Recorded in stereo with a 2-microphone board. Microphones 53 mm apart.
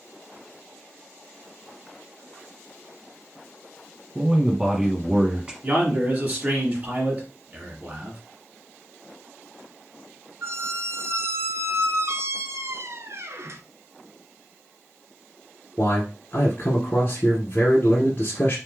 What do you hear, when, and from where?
4.2 s a man speaking: 20° right (ahead or behind), 1.3 m
5.6 s a man speaking: 30° right (ahead or behind), 2.0 m
10.4 s a squeak: 60° right (ahead or behind), 0.5 m
15.8 s a man speaking: 40° left (ahead or behind), 1.3 m